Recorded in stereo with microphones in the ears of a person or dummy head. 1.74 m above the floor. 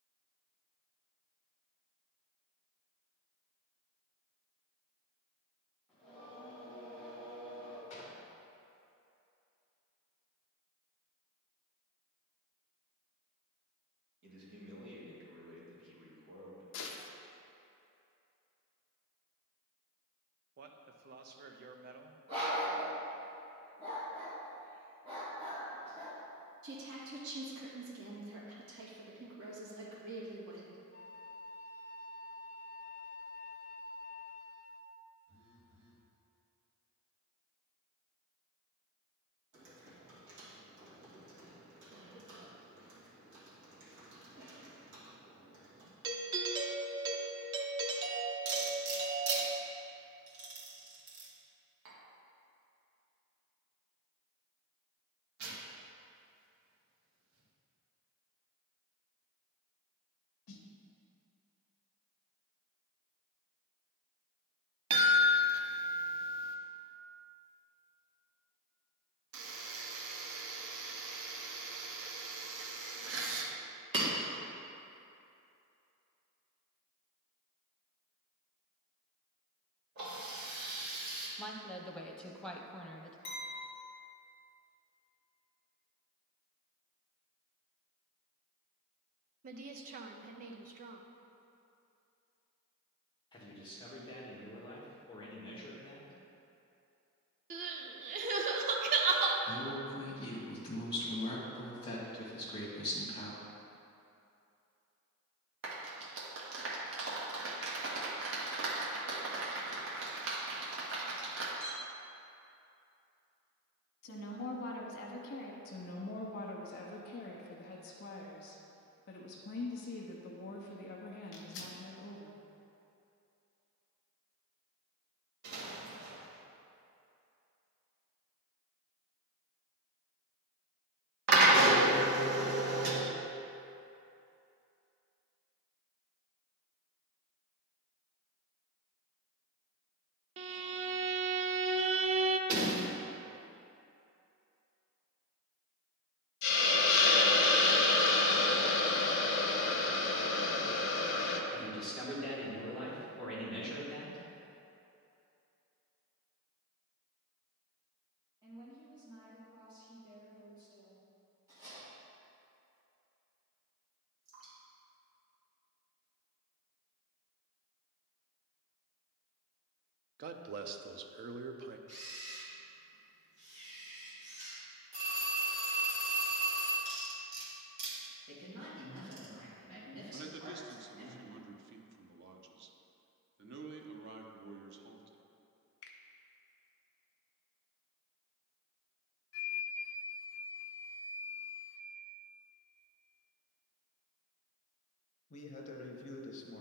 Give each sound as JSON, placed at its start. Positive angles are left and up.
{"t": 5.9, "sound": "singing", "side_deg": 5, "distance_m": 1.8}
{"t": 7.9, "sound": "a gunshot", "side_deg": 45, "distance_m": 1.3}
{"t": 14.2, "sound": "a man speaking", "side_deg": -60, "distance_m": 2.0}
{"t": 16.7, "sound": "a gunshot", "side_deg": 75, "distance_m": 0.7}
{"t": 20.6, "sound": "a man speaking", "side_deg": -50, "distance_m": 0.6}
{"t": 22.3, "sound": "a dog barking", "side_deg": -25, "distance_m": 2.5}
{"t": 26.6, "sound": "a woman speaking", "side_deg": -70, "distance_m": 2.5}
{"t": 30.9, "sound": "a flute", "side_deg": 40, "distance_m": 0.5}
{"t": 35.3, "sound": "a phone buzzing", "side_deg": -70, "distance_m": 1.6}
{"t": 39.5, "sound": "typing on a keyboard", "side_deg": -65, "distance_m": 2.5}
{"t": 46.0, "sound": "a doorbell", "side_deg": -30, "distance_m": 0.6}
{"t": 48.5, "sound": "cutlery clinking", "side_deg": -60, "distance_m": 1.9}
{"t": 51.9, "sound": "tapping", "side_deg": -70, "distance_m": 1.3}
{"t": 55.4, "sound": "tearing paper", "side_deg": -70, "distance_m": 1.6}
{"t": 60.5, "sound": "a snare drum", "side_deg": 75, "distance_m": 1.0}
{"t": 64.9, "sound": "a chime", "side_deg": -35, "distance_m": 1.1}
{"t": 69.3, "sound": "a buzzer", "side_deg": -65, "distance_m": 1.1}
{"t": 73.9, "sound": "breaking glass", "side_deg": -25, "distance_m": 1.9}
{"t": 80.0, "sound": "a running tap", "side_deg": -50, "distance_m": 2.5}
{"t": 81.4, "sound": "a woman speaking", "side_deg": 5, "distance_m": 0.8}
{"t": 83.2, "sound": "a clink", "side_deg": 50, "distance_m": 1.5}
{"t": 89.4, "sound": "a woman speaking", "side_deg": -40, "distance_m": 0.6}
{"t": 93.3, "sound": "a man speaking", "side_deg": 25, "distance_m": 1.4}
{"t": 97.5, "sound": "crying", "side_deg": -45, "distance_m": 0.8}
{"t": 99.5, "sound": "a man speaking", "side_deg": 30, "distance_m": 1.7}
{"t": 105.6, "sound": "a clap", "side_deg": -60, "distance_m": 1.4}
{"t": 111.6, "sound": "a clink", "side_deg": -60, "distance_m": 1.4}
{"t": 114.0, "sound": "a woman speaking", "side_deg": 60, "distance_m": 1.1}
{"t": 115.7, "sound": "a woman speaking", "side_deg": 55, "distance_m": 0.8}
{"t": 121.3, "sound": "tearing paper", "side_deg": 75, "distance_m": 1.1}
{"t": 125.4, "sound": "an explosion", "side_deg": -65, "distance_m": 2.0}
{"t": 131.3, "sound": "a drill", "side_deg": -50, "distance_m": 1.3}
{"t": 140.4, "sound": "a violin", "side_deg": -40, "distance_m": 0.5}
{"t": 142.5, "sound": "a door slam", "side_deg": -50, "distance_m": 1.5}
{"t": 146.4, "sound": "a hiss", "side_deg": 60, "distance_m": 0.9}
{"t": 151.5, "sound": "a man speaking", "side_deg": 5, "distance_m": 2.0}
{"t": 158.4, "sound": "a woman speaking", "side_deg": -20, "distance_m": 2.5}
{"t": 161.5, "sound": "cutlery clinking", "side_deg": -10, "distance_m": 2.0}
{"t": 164.2, "sound": "dripping", "side_deg": -55, "distance_m": 2.5}
{"t": 170.2, "sound": "a man speaking", "side_deg": -55, "distance_m": 0.6}
{"t": 171.9, "sound": "a camera shutter", "side_deg": -35, "distance_m": 2.5}
{"t": 174.9, "sound": "a phone ringing", "side_deg": -30, "distance_m": 2.5}
{"t": 176.8, "sound": "cutlery clinking", "side_deg": -50, "distance_m": 1.9}
{"t": 178.3, "sound": "a man speaking", "side_deg": -40, "distance_m": 2.5}
{"t": 180.1, "sound": "a man speaking", "side_deg": -70, "distance_m": 0.8}
{"t": 185.8, "sound": "a finger snap", "side_deg": 60, "distance_m": 0.6}
{"t": 189.3, "sound": "a flute", "side_deg": 65, "distance_m": 0.5}
{"t": 195.3, "sound": "a man speaking", "side_deg": 40, "distance_m": 0.7}